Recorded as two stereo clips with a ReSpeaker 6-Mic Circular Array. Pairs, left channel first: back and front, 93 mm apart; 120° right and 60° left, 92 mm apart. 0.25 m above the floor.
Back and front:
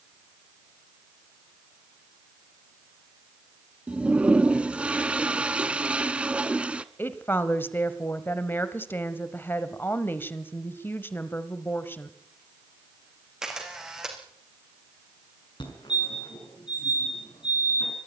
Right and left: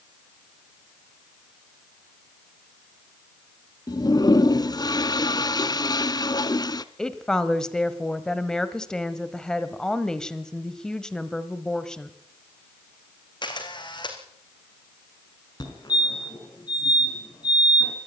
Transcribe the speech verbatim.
It follows, therefore, that America stands at the head of all nations in the huge number of abortions.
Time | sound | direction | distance
3.9 | a toilet flushing | 75° right | 0.8 m
7.0 | a woman speaking | 170° left | 1.1 m
13.4 | a camera shutter | 85° right | 3.5 m
15.6 | a fire alarm | 155° right | 5 m